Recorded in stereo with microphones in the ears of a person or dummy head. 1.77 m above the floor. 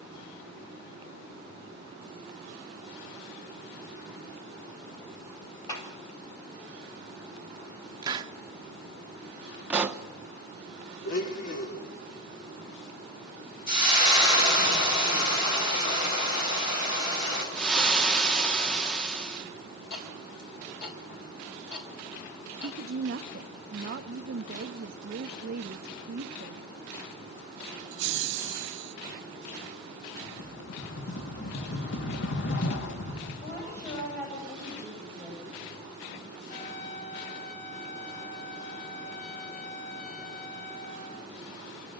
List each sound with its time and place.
5.7 s a clap: 30° left (ahead or behind), 4.5 m
8.0 s a hiss: 25° right (ahead or behind), 0.6 m
9.7 s a pop: 10° right (ahead or behind), 0.8 m
11.1 s a blender: 65° left (ahead or behind), 3.5 m
13.7 s frying: 55° left (ahead or behind), 5.5 m
17.6 s frying: 5° left (ahead or behind), 1.9 m
19.9 s ticking: 75° left (ahead or behind), 4.5 m
22.6 s a woman speaking: 50° right (ahead or behind), 0.7 m
27.9 s laughter: 75° right (ahead or behind), 1.1 m
30.2 s a rattle: 80° left, 3 m
33.4 s a woman speaking: 20° left (ahead or behind), 8.5 m
36.5 s a trumpet: 55° left (ahead or behind), 2 m